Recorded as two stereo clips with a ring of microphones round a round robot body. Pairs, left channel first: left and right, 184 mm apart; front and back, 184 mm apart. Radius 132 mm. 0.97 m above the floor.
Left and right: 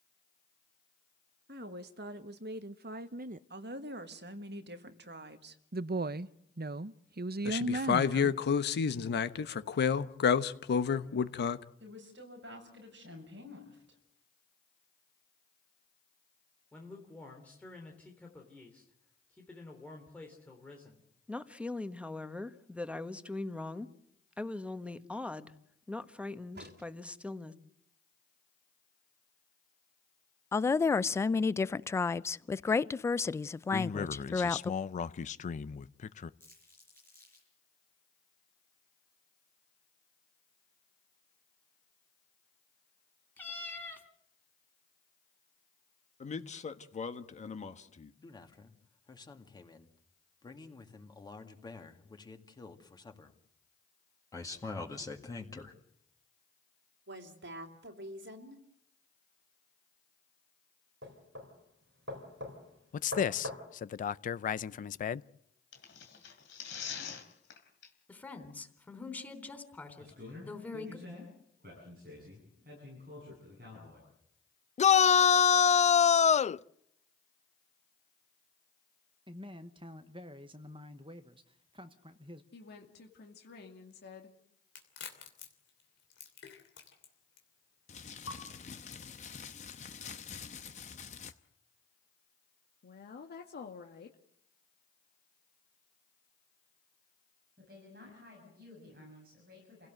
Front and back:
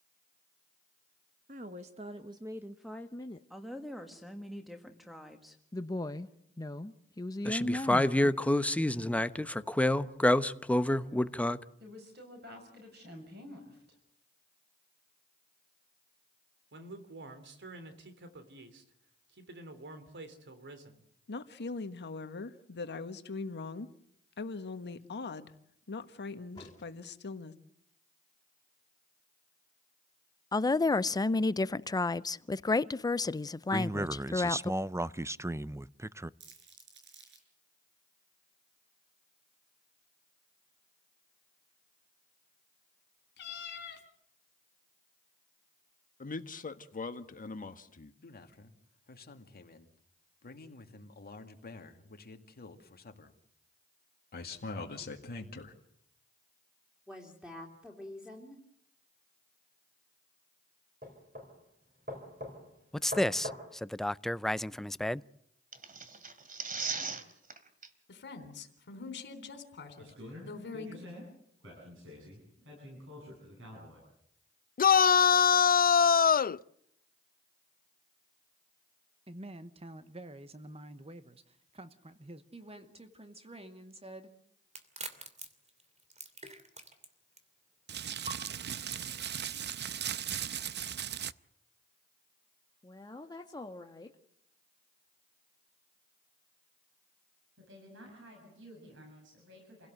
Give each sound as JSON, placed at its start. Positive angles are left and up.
{"t": 1.5, "sound": "a woman speaking", "azimuth_deg": -125, "distance_m": 1.1}
{"t": 3.5, "sound": "a woman speaking", "azimuth_deg": -90, "distance_m": 1.7}
{"t": 5.7, "sound": "a woman speaking", "azimuth_deg": -70, "distance_m": 0.6}
{"t": 7.5, "sound": "a man speaking", "azimuth_deg": 80, "distance_m": 1.2}
{"t": 11.8, "sound": "a woman speaking", "azimuth_deg": -130, "distance_m": 5.5}
{"t": 16.7, "sound": "a man speaking", "azimuth_deg": 175, "distance_m": 3.0}
{"t": 21.3, "sound": "a woman speaking", "azimuth_deg": -5, "distance_m": 1.5}
{"t": 26.6, "sound": "a crack", "azimuth_deg": -75, "distance_m": 2.5}
{"t": 30.5, "sound": "a woman speaking", "azimuth_deg": 35, "distance_m": 0.5}
{"t": 33.7, "sound": "a man speaking", "azimuth_deg": 110, "distance_m": 0.6}
{"t": 36.4, "sound": "crumpling", "azimuth_deg": 170, "distance_m": 5.5}
{"t": 43.4, "sound": "a cat meowing", "azimuth_deg": 10, "distance_m": 3.0}
{"t": 46.2, "sound": "a man speaking", "azimuth_deg": 40, "distance_m": 1.3}
{"t": 48.2, "sound": "a man speaking", "azimuth_deg": 25, "distance_m": 2.5}
{"t": 54.3, "sound": "a man speaking", "azimuth_deg": 20, "distance_m": 2.0}
{"t": 57.1, "sound": "a woman speaking", "azimuth_deg": -95, "distance_m": 3.0}
{"t": 61.0, "sound": "knocking", "azimuth_deg": -125, "distance_m": 4.0}
{"t": 62.9, "sound": "a man speaking", "azimuth_deg": 85, "distance_m": 0.5}
{"t": 65.7, "sound": "tearing paper", "azimuth_deg": 140, "distance_m": 2.0}
{"t": 68.1, "sound": "a woman speaking", "azimuth_deg": 10, "distance_m": 3.5}
{"t": 70.0, "sound": "a man speaking", "azimuth_deg": -145, "distance_m": 9.0}
{"t": 74.8, "sound": "a shout", "azimuth_deg": 40, "distance_m": 0.6}
{"t": 79.3, "sound": "a man speaking", "azimuth_deg": -140, "distance_m": 1.0}
{"t": 82.5, "sound": "a woman speaking", "azimuth_deg": 125, "distance_m": 2.5}
{"t": 84.8, "sound": "a crack", "azimuth_deg": 130, "distance_m": 3.0}
{"t": 87.9, "sound": "crumpling", "azimuth_deg": 155, "distance_m": 0.6}
{"t": 92.8, "sound": "a woman speaking", "azimuth_deg": 65, "distance_m": 1.6}
{"t": 97.6, "sound": "a woman speaking", "azimuth_deg": -145, "distance_m": 7.5}